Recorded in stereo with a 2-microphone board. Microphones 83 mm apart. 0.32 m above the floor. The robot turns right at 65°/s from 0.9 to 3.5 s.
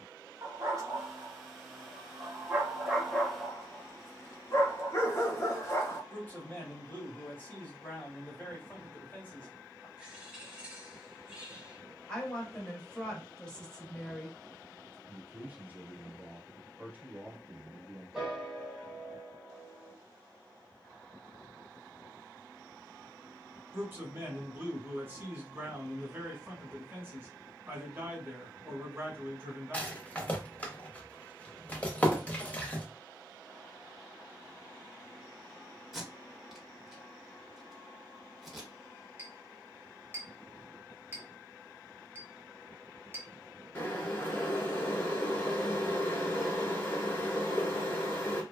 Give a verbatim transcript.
Groups of men in blue who had seized ground in the very front of the defenses. I want them in front, persisted Mary. Communications are being involved far too often. Groups of men in blue who had seized ground in the very front of the defenses either died there or were gradually driven back.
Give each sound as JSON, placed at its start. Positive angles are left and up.
{"t": 0.4, "sound": "a dog barking", "side_deg": -45, "distance_m": 0.9}
{"t": 6.1, "sound": "a man speaking", "side_deg": 20, "distance_m": 1.4}
{"t": 10.0, "sound": "a bird", "side_deg": -10, "distance_m": 1.2}
{"t": 12.1, "sound": "a woman speaking", "side_deg": 10, "distance_m": 1.1}
{"t": 15.1, "sound": "a man speaking", "side_deg": -20, "distance_m": 0.9}
{"t": 18.1, "sound": "a piano", "side_deg": -5, "distance_m": 1.0}
{"t": 23.7, "sound": "a man speaking", "side_deg": -25, "distance_m": 1.3}
{"t": 29.7, "sound": "a rattle", "side_deg": 15, "distance_m": 0.7}
{"t": 35.9, "sound": "tape being pulled", "side_deg": -5, "distance_m": 1.1}
{"t": 39.2, "sound": "a clink", "side_deg": -25, "distance_m": 1.0}
{"t": 43.8, "sound": "boiling", "side_deg": 30, "distance_m": 1.1}